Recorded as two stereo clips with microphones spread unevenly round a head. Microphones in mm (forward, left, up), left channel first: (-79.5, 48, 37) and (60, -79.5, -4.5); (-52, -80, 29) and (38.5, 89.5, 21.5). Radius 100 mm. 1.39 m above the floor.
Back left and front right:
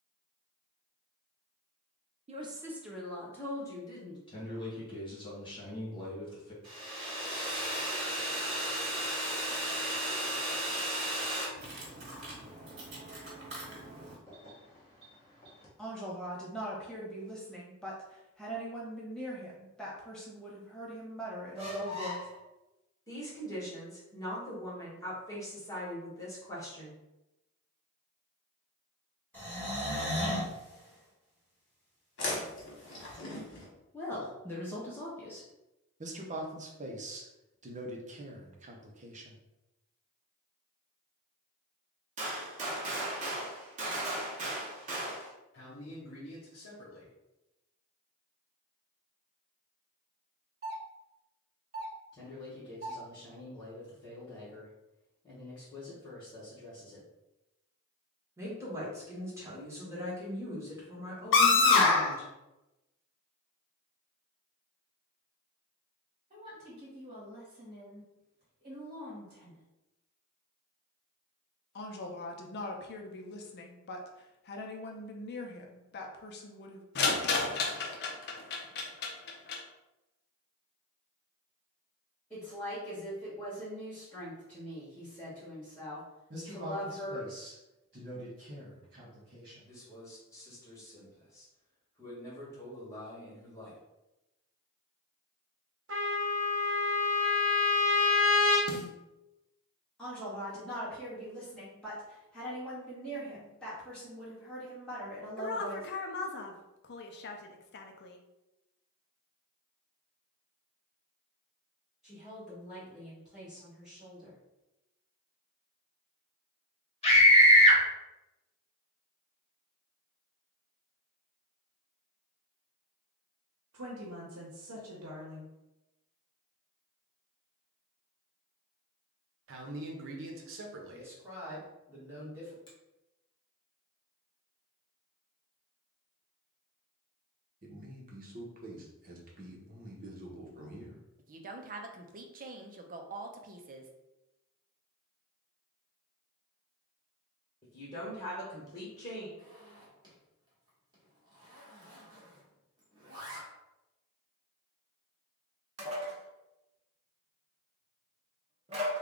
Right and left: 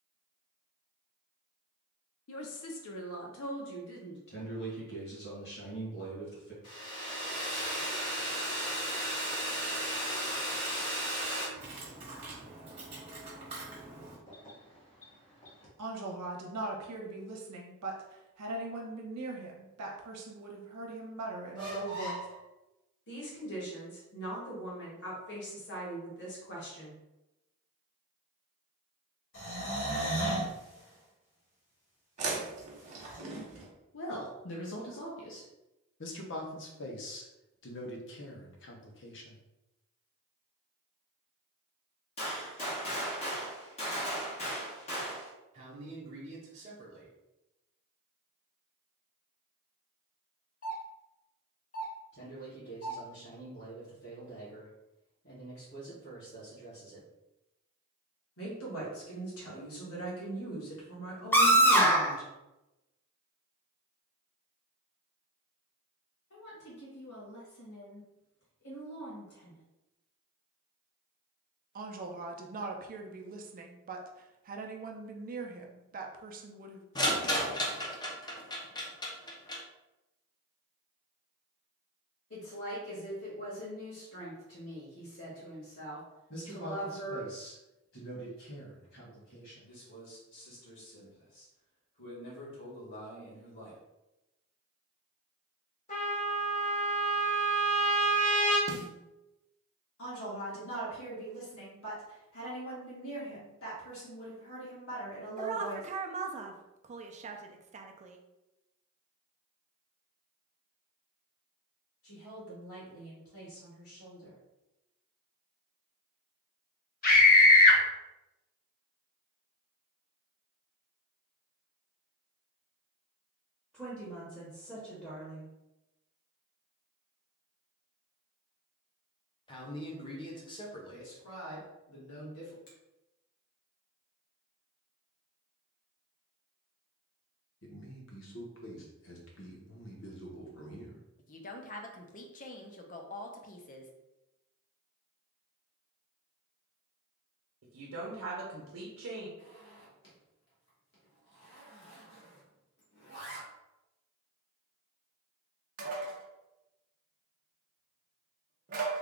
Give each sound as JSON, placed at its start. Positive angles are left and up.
{"t": 2.3, "sound": "a woman speaking", "azimuth_deg": -95, "distance_m": 0.6}
{"t": 4.3, "sound": "a man speaking", "azimuth_deg": -155, "distance_m": 1.7}
{"t": 6.6, "sound": "a hair dryer", "azimuth_deg": -105, "distance_m": 1.9}
{"t": 11.6, "sound": "cutlery clinking", "azimuth_deg": 0, "distance_m": 1.3}
{"t": 14.3, "sound": "keys jangling", "azimuth_deg": -175, "distance_m": 1.4}
{"t": 15.8, "sound": "a woman speaking", "azimuth_deg": 55, "distance_m": 0.9}
{"t": 21.6, "sound": "a squeak", "azimuth_deg": -90, "distance_m": 0.9}
{"t": 23.1, "sound": "a woman speaking", "azimuth_deg": -150, "distance_m": 1.4}
{"t": 29.3, "sound": "snoring", "azimuth_deg": -140, "distance_m": 1.9}
{"t": 32.2, "sound": "chewing", "azimuth_deg": 115, "distance_m": 1.1}
{"t": 33.9, "sound": "a woman speaking", "azimuth_deg": -140, "distance_m": 0.7}
{"t": 36.0, "sound": "a man speaking", "azimuth_deg": -90, "distance_m": 0.7}
{"t": 42.2, "sound": "a gunshot", "azimuth_deg": -90, "distance_m": 1.0}
{"t": 45.5, "sound": "a man speaking", "azimuth_deg": 110, "distance_m": 1.0}
{"t": 50.6, "sound": "a doorbell", "azimuth_deg": -70, "distance_m": 0.8}
{"t": 52.1, "sound": "a man speaking", "azimuth_deg": -150, "distance_m": 1.5}
{"t": 58.4, "sound": "a woman speaking", "azimuth_deg": -115, "distance_m": 1.6}
{"t": 61.3, "sound": "a scream", "azimuth_deg": 160, "distance_m": 0.9}
{"t": 66.3, "sound": "a woman speaking", "azimuth_deg": -100, "distance_m": 1.6}
{"t": 71.8, "sound": "a woman speaking", "azimuth_deg": 100, "distance_m": 0.6}
{"t": 77.0, "sound": "a rattle", "azimuth_deg": 170, "distance_m": 0.6}
{"t": 82.3, "sound": "a woman speaking", "azimuth_deg": -150, "distance_m": 1.8}
{"t": 86.3, "sound": "a man speaking", "azimuth_deg": -90, "distance_m": 1.4}
{"t": 89.7, "sound": "a man speaking", "azimuth_deg": -145, "distance_m": 1.8}
{"t": 95.9, "sound": "a trumpet", "azimuth_deg": -65, "distance_m": 1.0}
{"t": 98.7, "sound": "a snare drum", "azimuth_deg": 120, "distance_m": 0.6}
{"t": 100.0, "sound": "a woman speaking", "azimuth_deg": -135, "distance_m": 1.7}
{"t": 105.4, "sound": "a woman speaking", "azimuth_deg": 105, "distance_m": 0.5}
{"t": 112.0, "sound": "a woman speaking", "azimuth_deg": -130, "distance_m": 2.0}
{"t": 117.0, "sound": "a scream", "azimuth_deg": -165, "distance_m": 1.3}
{"t": 123.7, "sound": "a woman speaking", "azimuth_deg": -30, "distance_m": 0.9}
{"t": 129.5, "sound": "a man speaking", "azimuth_deg": -50, "distance_m": 0.8}
{"t": 130.9, "sound": "a man speaking", "azimuth_deg": -120, "distance_m": 1.6}
{"t": 132.7, "sound": "a finger snap", "azimuth_deg": -155, "distance_m": 1.4}
{"t": 137.6, "sound": "a man speaking", "azimuth_deg": -90, "distance_m": 1.0}
{"t": 141.2, "sound": "a woman speaking", "azimuth_deg": -70, "distance_m": 0.6}
{"t": 147.6, "sound": "a woman speaking", "azimuth_deg": 75, "distance_m": 0.8}
{"t": 149.4, "sound": "a zipper", "azimuth_deg": -115, "distance_m": 1.3}
{"t": 155.8, "sound": "dishes clattering", "azimuth_deg": 20, "distance_m": 0.6}